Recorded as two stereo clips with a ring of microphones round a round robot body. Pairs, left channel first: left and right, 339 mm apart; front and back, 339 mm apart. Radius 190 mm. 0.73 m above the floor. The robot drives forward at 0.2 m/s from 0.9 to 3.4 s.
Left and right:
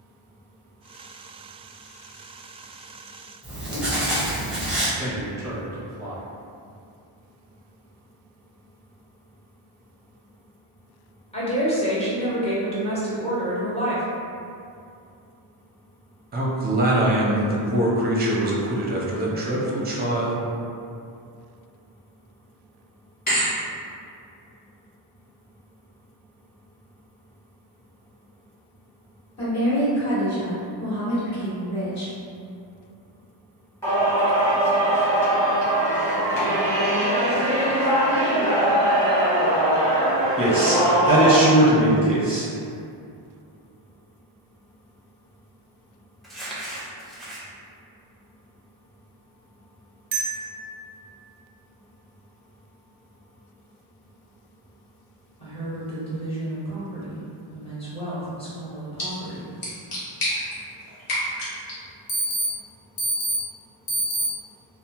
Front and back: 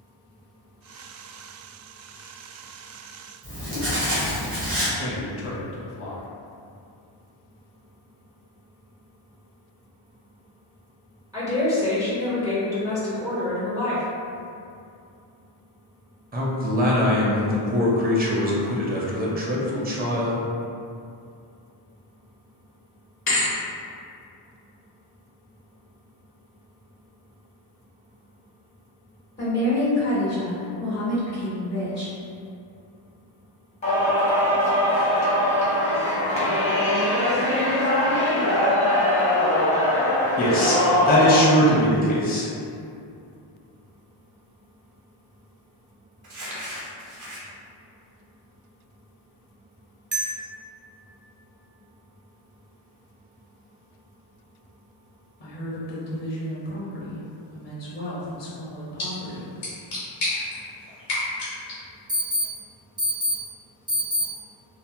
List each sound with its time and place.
3.4 s writing: 175° right, 1.0 m
5.0 s a man speaking: 15° right, 0.7 m
11.3 s a woman speaking: 120° left, 0.7 m
16.3 s a man speaking: 135° right, 0.6 m
23.3 s a thud: 35° left, 0.6 m
29.4 s a woman speaking: 75° left, 1.5 m
33.8 s singing: 20° left, 1.0 m
40.4 s a man speaking: 35° right, 0.5 m
46.2 s crumpling: straight behind, 0.7 m
50.1 s a bell: 115° right, 0.5 m
55.4 s a woman speaking: 30° left, 0.7 m
59.0 s a splash: 60° left, 0.7 m
62.1 s an alarm: 100° left, 0.8 m